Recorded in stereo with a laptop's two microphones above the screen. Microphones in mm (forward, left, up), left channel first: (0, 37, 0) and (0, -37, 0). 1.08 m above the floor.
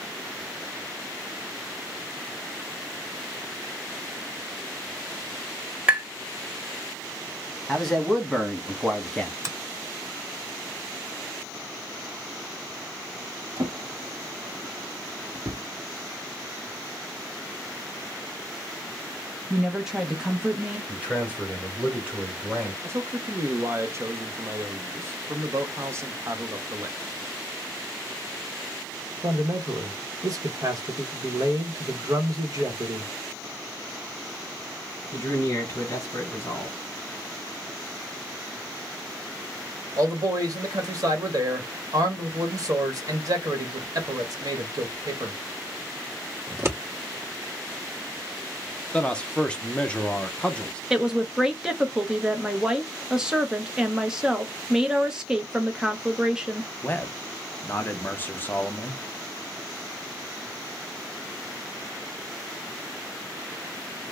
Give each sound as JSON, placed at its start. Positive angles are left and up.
{"t": 5.9, "sound": "tapping", "side_deg": -20, "distance_m": 0.8}
{"t": 7.7, "sound": "a man speaking", "side_deg": 0, "distance_m": 1.6}
{"t": 9.4, "sound": "a finger snap", "side_deg": -45, "distance_m": 2.0}
{"t": 13.6, "sound": "a drawer", "side_deg": -45, "distance_m": 1.0}
{"t": 19.5, "sound": "a woman speaking", "side_deg": -5, "distance_m": 0.6}
{"t": 20.9, "sound": "a man speaking", "side_deg": -20, "distance_m": 1.8}
{"t": 22.8, "sound": "a man speaking", "side_deg": -35, "distance_m": 0.6}
{"t": 29.2, "sound": "a man speaking", "side_deg": -50, "distance_m": 0.8}
{"t": 35.1, "sound": "a man speaking", "side_deg": 40, "distance_m": 1.1}
{"t": 40.0, "sound": "a man speaking", "side_deg": -45, "distance_m": 1.4}
{"t": 46.5, "sound": "scissors", "side_deg": -35, "distance_m": 1.1}
{"t": 48.9, "sound": "a man speaking", "side_deg": 15, "distance_m": 0.6}
{"t": 50.9, "sound": "a woman speaking", "side_deg": -10, "distance_m": 0.6}
{"t": 56.8, "sound": "a man speaking", "side_deg": 25, "distance_m": 0.5}